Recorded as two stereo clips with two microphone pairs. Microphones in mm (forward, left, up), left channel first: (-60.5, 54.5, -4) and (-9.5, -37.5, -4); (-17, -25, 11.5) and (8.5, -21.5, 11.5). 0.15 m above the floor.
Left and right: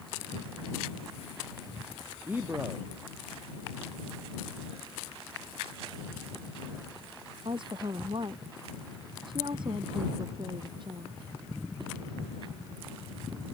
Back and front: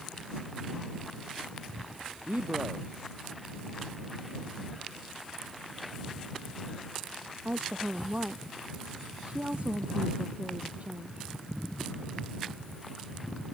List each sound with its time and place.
2.3 s a man speaking: 10° left
7.5 s a woman speaking: 25° right